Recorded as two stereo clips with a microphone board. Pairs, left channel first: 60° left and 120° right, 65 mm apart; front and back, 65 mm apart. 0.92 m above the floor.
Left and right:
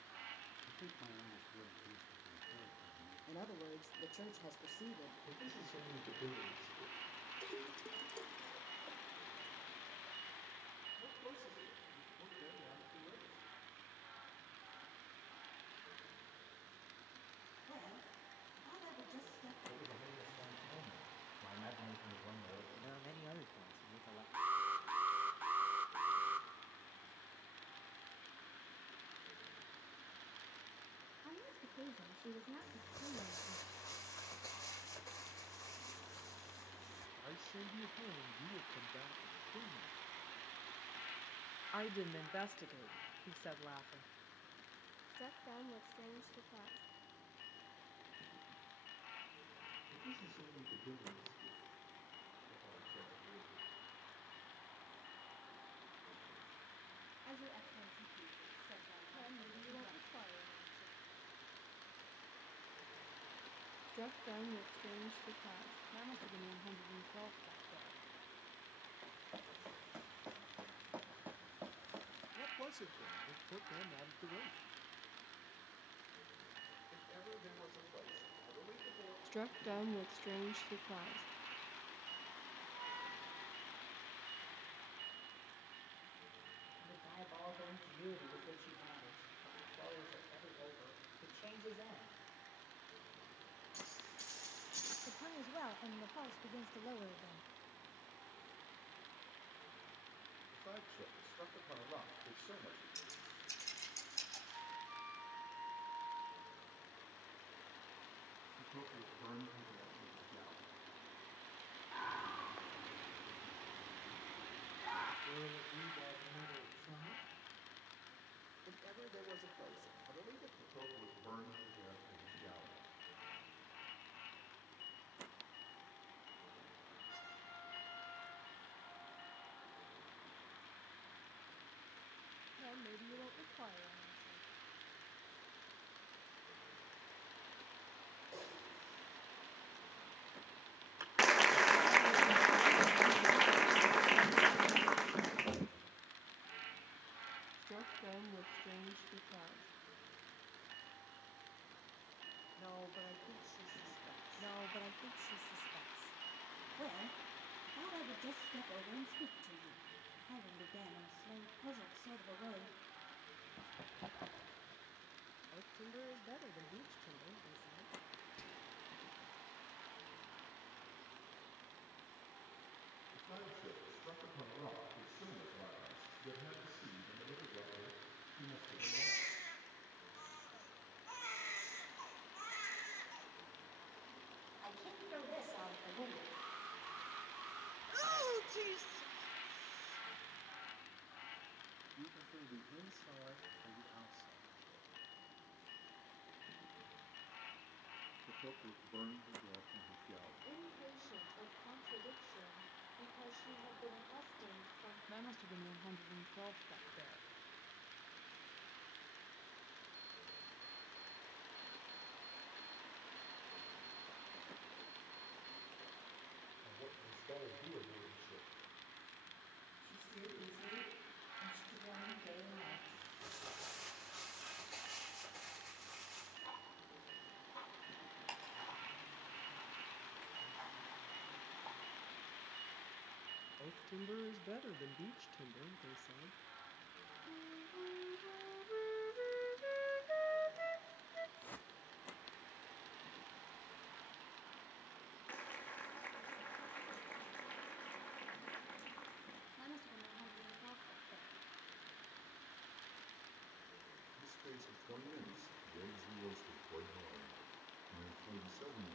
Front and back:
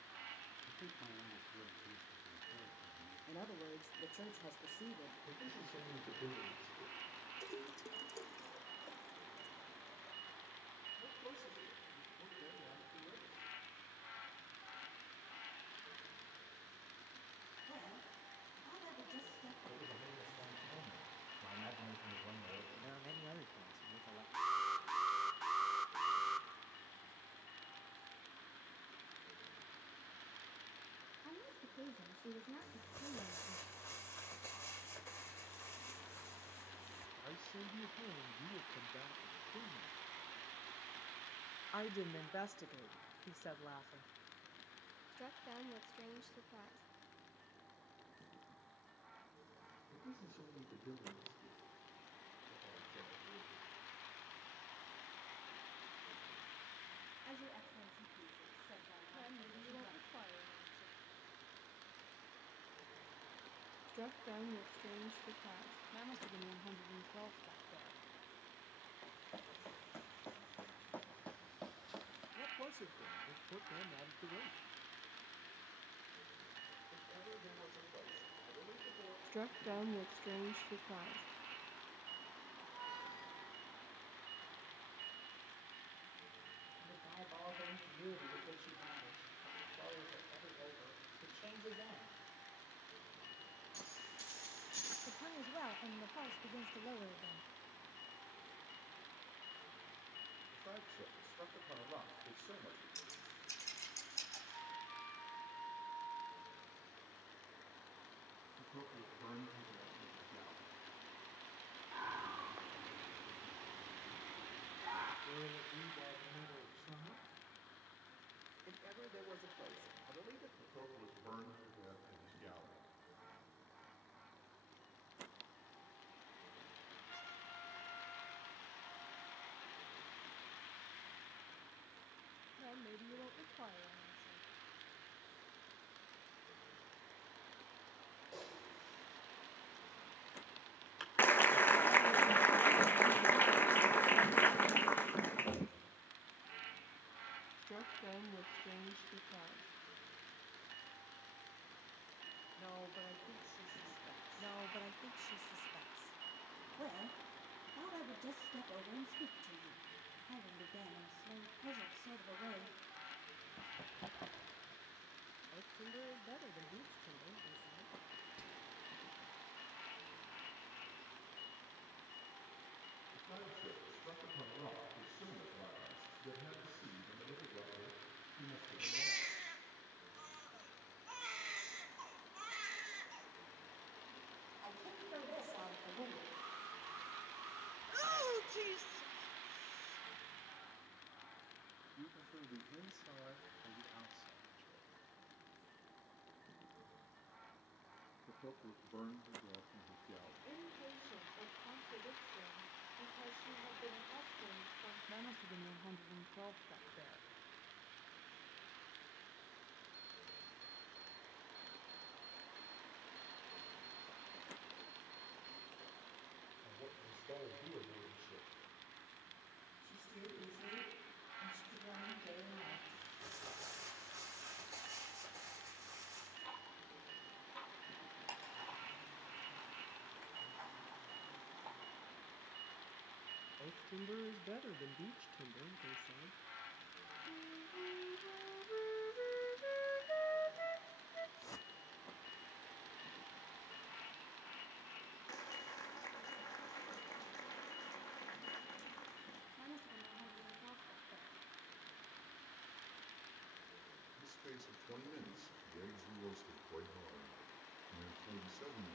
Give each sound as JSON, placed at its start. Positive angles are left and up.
{"t": 0.7, "sound": "a man speaking", "azimuth_deg": 65, "distance_m": 1.6}
{"t": 3.3, "sound": "a woman speaking", "azimuth_deg": 50, "distance_m": 1.2}
{"t": 5.3, "sound": "a man speaking", "azimuth_deg": 65, "distance_m": 3.5}
{"t": 7.4, "sound": "a splash", "azimuth_deg": -10, "distance_m": 0.5}
{"t": 11.0, "sound": "a man speaking", "azimuth_deg": 15, "distance_m": 8.0}
{"t": 17.7, "sound": "a woman speaking", "azimuth_deg": 30, "distance_m": 8.0}
{"t": 19.7, "sound": "a man speaking", "azimuth_deg": 115, "distance_m": 5.0}
{"t": 22.7, "sound": "a man speaking", "azimuth_deg": 100, "distance_m": 0.9}
{"t": 24.3, "sound": "an alarm", "azimuth_deg": -90, "distance_m": 0.8}
{"t": 31.2, "sound": "a woman speaking", "azimuth_deg": -55, "distance_m": 1.4}
{"t": 32.6, "sound": "crumpling", "azimuth_deg": 45, "distance_m": 1.5}
{"t": 37.2, "sound": "a man speaking", "azimuth_deg": -50, "distance_m": 0.7}
{"t": 41.7, "sound": "a woman speaking", "azimuth_deg": -5, "distance_m": 0.7}
{"t": 45.1, "sound": "a woman speaking", "azimuth_deg": 80, "distance_m": 0.6}
{"t": 49.9, "sound": "a man speaking", "azimuth_deg": 55, "distance_m": 9.0}
{"t": 57.2, "sound": "a woman speaking", "azimuth_deg": -80, "distance_m": 1.8}
{"t": 59.1, "sound": "a woman speaking", "azimuth_deg": 100, "distance_m": 1.4}
{"t": 63.9, "sound": "a woman speaking", "azimuth_deg": 125, "distance_m": 1.1}
{"t": 65.9, "sound": "a woman speaking", "azimuth_deg": -75, "distance_m": 0.7}
{"t": 69.0, "sound": "running footsteps", "azimuth_deg": -40, "distance_m": 3.5}
{"t": 72.4, "sound": "a man speaking", "azimuth_deg": 160, "distance_m": 0.9}
{"t": 76.9, "sound": "a man speaking", "azimuth_deg": 150, "distance_m": 4.5}
{"t": 79.2, "sound": "a woman speaking", "azimuth_deg": 145, "distance_m": 0.7}
{"t": 82.6, "sound": "a squeak", "azimuth_deg": 105, "distance_m": 6.0}
{"t": 86.8, "sound": "a man speaking", "azimuth_deg": 105, "distance_m": 4.0}
{"t": 93.7, "sound": "a dropped coin", "azimuth_deg": 25, "distance_m": 7.5}
{"t": 95.1, "sound": "a woman speaking", "azimuth_deg": 35, "distance_m": 0.7}
{"t": 100.5, "sound": "a man speaking", "azimuth_deg": 125, "distance_m": 3.0}
{"t": 103.0, "sound": "scissors", "azimuth_deg": 30, "distance_m": 3.0}
{"t": 104.5, "sound": "a flute", "azimuth_deg": -50, "distance_m": 4.0}
{"t": 108.6, "sound": "a man speaking", "azimuth_deg": 25, "distance_m": 7.5}
{"t": 111.9, "sound": "a scream", "azimuth_deg": 135, "distance_m": 2.5}
{"t": 115.2, "sound": "a man speaking", "azimuth_deg": 100, "distance_m": 2.5}
{"t": 118.7, "sound": "a man speaking", "azimuth_deg": -125, "distance_m": 2.0}
{"t": 120.6, "sound": "a man speaking", "azimuth_deg": 100, "distance_m": 5.5}
{"t": 127.1, "sound": "a trumpet", "azimuth_deg": 55, "distance_m": 9.5}
{"t": 132.6, "sound": "a woman speaking", "azimuth_deg": -165, "distance_m": 1.1}
{"t": 138.3, "sound": "typing on a keyboard", "azimuth_deg": -90, "distance_m": 3.0}
{"t": 141.2, "sound": "a clap", "azimuth_deg": -35, "distance_m": 0.7}
{"t": 147.6, "sound": "a woman speaking", "azimuth_deg": -65, "distance_m": 1.3}
{"t": 152.6, "sound": "a woman speaking", "azimuth_deg": 45, "distance_m": 1.5}
{"t": 154.4, "sound": "a woman speaking", "azimuth_deg": 85, "distance_m": 0.8}
{"t": 156.8, "sound": "a woman speaking", "azimuth_deg": -165, "distance_m": 1.6}
{"t": 163.6, "sound": "running footsteps", "azimuth_deg": 35, "distance_m": 6.5}
{"t": 165.5, "sound": "a woman speaking", "azimuth_deg": -5, "distance_m": 0.6}
{"t": 168.4, "sound": "whispering", "azimuth_deg": 120, "distance_m": 0.7}
{"t": 173.1, "sound": "a man speaking", "azimuth_deg": 30, "distance_m": 8.5}
{"t": 178.8, "sound": "a baby crying", "azimuth_deg": 105, "distance_m": 1.8}
{"t": 184.6, "sound": "a woman speaking", "azimuth_deg": 145, "distance_m": 7.0}
{"t": 186.3, "sound": "an alarm", "azimuth_deg": 155, "distance_m": 3.5}
{"t": 187.8, "sound": "a shout", "azimuth_deg": -145, "distance_m": 0.6}
{"t": 192.0, "sound": "a man speaking", "azimuth_deg": -100, "distance_m": 1.5}
{"t": 198.3, "sound": "a man speaking", "azimuth_deg": -35, "distance_m": 1.1}
{"t": 200.4, "sound": "a woman speaking", "azimuth_deg": 60, "distance_m": 2.0}
{"t": 205.1, "sound": "a woman speaking", "azimuth_deg": 130, "distance_m": 0.9}
{"t": 209.9, "sound": "an alarm clock", "azimuth_deg": 20, "distance_m": 1.4}
{"t": 216.6, "sound": "a man speaking", "azimuth_deg": 115, "distance_m": 4.0}
{"t": 219.8, "sound": "a woman speaking", "azimuth_deg": 120, "distance_m": 7.0}
{"t": 222.9, "sound": "crumpling", "azimuth_deg": 150, "distance_m": 3.5}
{"t": 226.4, "sound": "ticking", "azimuth_deg": 70, "distance_m": 1.6}
{"t": 228.3, "sound": "ticking", "azimuth_deg": 145, "distance_m": 5.5}
{"t": 233.6, "sound": "a woman speaking", "azimuth_deg": 160, "distance_m": 0.9}
{"t": 237.3, "sound": "a flute", "azimuth_deg": -10, "distance_m": 0.5}
{"t": 241.4, "sound": "a whoosh", "azimuth_deg": 5, "distance_m": 0.6}
{"t": 245.3, "sound": "a clap", "azimuth_deg": 0, "distance_m": 1.4}
{"t": 249.6, "sound": "a woman speaking", "azimuth_deg": 135, "distance_m": 2.0}
{"t": 254.2, "sound": "a man speaking", "azimuth_deg": -85, "distance_m": 3.5}